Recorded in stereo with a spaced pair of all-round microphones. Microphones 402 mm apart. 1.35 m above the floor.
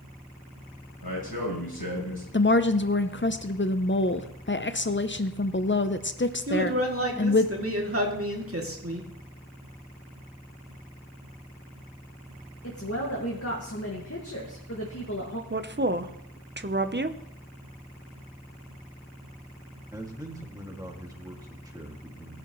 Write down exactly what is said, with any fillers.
I tell you, Sadness. The margins were encrusted with a mold by exhalation from below that sticks you there. You would run like and this with... to me and hug me and kiss me. It's well that we've got so many pictures for the people at home. What for? To rob you? Has Vincent went about his works of charity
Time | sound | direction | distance
1.0 | a man speaking | 75° left (ahead or behind) | 7.5 m
2.3 | a woman speaking | 30° left (ahead or behind) | 0.5 m
6.5 | a man speaking | 35° right (ahead or behind) | 2.5 m
12.6 | a woman speaking | 40° left (ahead or behind) | 1.8 m
15.5 | a woman speaking | 30° right (ahead or behind) | 0.8 m
19.9 | a man speaking | 10° right (ahead or behind) | 2 m